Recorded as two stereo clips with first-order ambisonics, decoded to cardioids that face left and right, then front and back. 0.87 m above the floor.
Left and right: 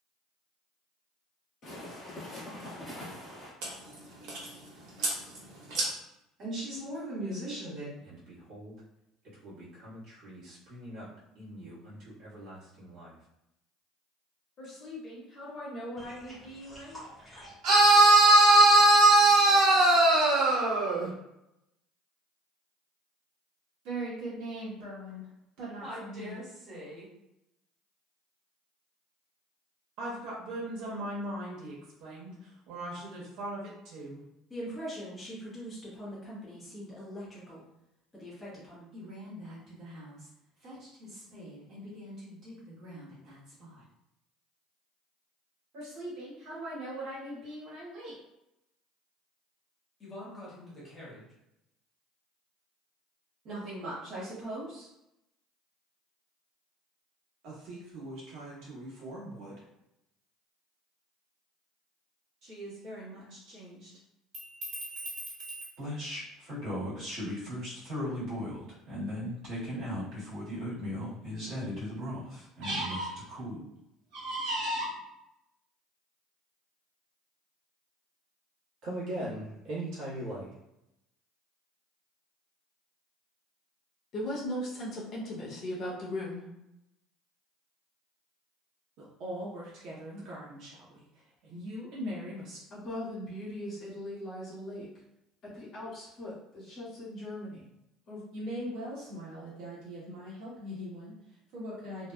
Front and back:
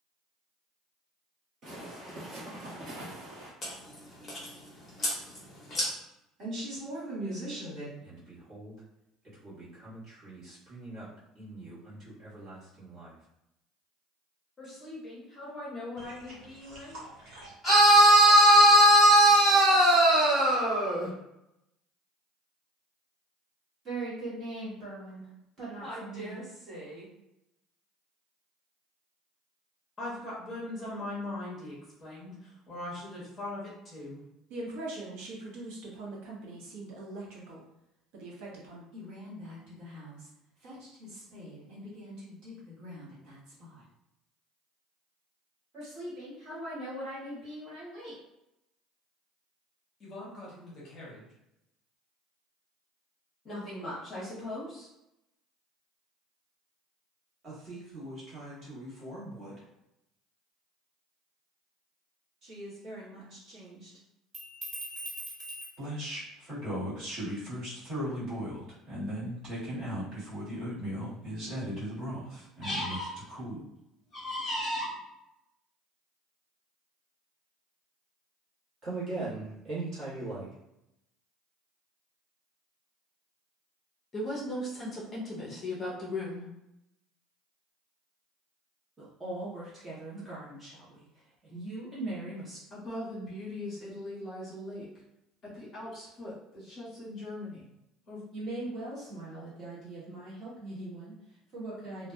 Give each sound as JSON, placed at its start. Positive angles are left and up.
{"t": 1.6, "sound": "footsteps", "azimuth_deg": 130, "distance_m": 1.1}
{"t": 3.6, "sound": "chewing", "azimuth_deg": -70, "distance_m": 0.7}
{"t": 6.4, "sound": "a woman speaking", "azimuth_deg": -140, "distance_m": 1.6}
{"t": 8.0, "sound": "a man speaking", "azimuth_deg": -125, "distance_m": 1.3}
{"t": 14.6, "sound": "a woman speaking", "azimuth_deg": 65, "distance_m": 0.9}
{"t": 16.0, "sound": "chewing", "azimuth_deg": -175, "distance_m": 0.9}
{"t": 17.6, "sound": "a scream", "azimuth_deg": -80, "distance_m": 0.9}
{"t": 23.9, "sound": "a woman speaking", "azimuth_deg": -115, "distance_m": 1.4}
{"t": 25.8, "sound": "a woman speaking", "azimuth_deg": -130, "distance_m": 1.6}
{"t": 30.0, "sound": "a woman speaking", "azimuth_deg": -75, "distance_m": 0.9}
{"t": 34.5, "sound": "a woman speaking", "azimuth_deg": 170, "distance_m": 0.8}
{"t": 38.9, "sound": "a woman speaking", "azimuth_deg": -145, "distance_m": 1.4}
{"t": 45.7, "sound": "a woman speaking", "azimuth_deg": -120, "distance_m": 1.5}
{"t": 50.0, "sound": "a man speaking", "azimuth_deg": 25, "distance_m": 0.9}
{"t": 53.5, "sound": "a woman speaking", "azimuth_deg": -50, "distance_m": 0.8}
{"t": 57.4, "sound": "a woman speaking", "azimuth_deg": -120, "distance_m": 1.1}
{"t": 62.4, "sound": "a woman speaking", "azimuth_deg": -125, "distance_m": 1.1}
{"t": 64.3, "sound": "a bell", "azimuth_deg": -125, "distance_m": 1.7}
{"t": 65.8, "sound": "a man speaking", "azimuth_deg": -130, "distance_m": 1.5}
{"t": 72.6, "sound": "a squeak", "azimuth_deg": -65, "distance_m": 1.2}
{"t": 78.8, "sound": "a man speaking", "azimuth_deg": -125, "distance_m": 1.1}
{"t": 84.1, "sound": "a woman speaking", "azimuth_deg": 55, "distance_m": 0.6}
{"t": 89.0, "sound": "a woman speaking", "azimuth_deg": -100, "distance_m": 0.5}
{"t": 92.7, "sound": "a woman speaking", "azimuth_deg": 55, "distance_m": 1.1}
{"t": 98.3, "sound": "a woman speaking", "azimuth_deg": -115, "distance_m": 1.4}